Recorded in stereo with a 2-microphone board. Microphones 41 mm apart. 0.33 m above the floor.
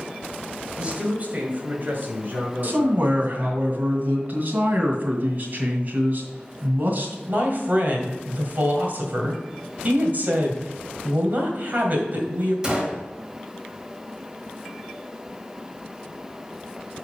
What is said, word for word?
Still abstain from addressing Jean Dauphin. Somewhere, however, the desire for these changes must... My friend, the philosopher, he had said, will not have it that we...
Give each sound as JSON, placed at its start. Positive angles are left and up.
{"t": 0.8, "sound": "a man speaking", "side_deg": -25, "distance_m": 2.0}
{"t": 2.6, "sound": "a man speaking", "side_deg": -50, "distance_m": 2.0}
{"t": 7.3, "sound": "a man speaking", "side_deg": -50, "distance_m": 2.0}
{"t": 12.6, "sound": "a gunshot", "side_deg": -20, "distance_m": 1.5}